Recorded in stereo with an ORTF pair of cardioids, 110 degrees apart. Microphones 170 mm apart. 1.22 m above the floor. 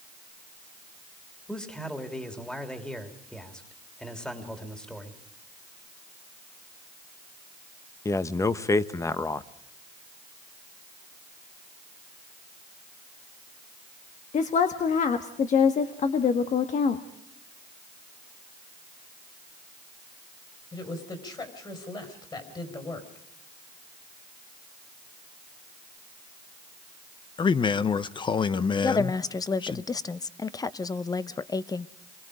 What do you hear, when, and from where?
1.5 s a man speaking: 5° left, 3 m
8.1 s a man speaking: 20° left, 1.1 m
14.3 s a woman speaking: 50° left, 1.6 m
20.7 s a woman speaking: 25° left, 5 m
27.4 s a man speaking: 30° left, 0.8 m
28.8 s a woman speaking: 25° left, 0.9 m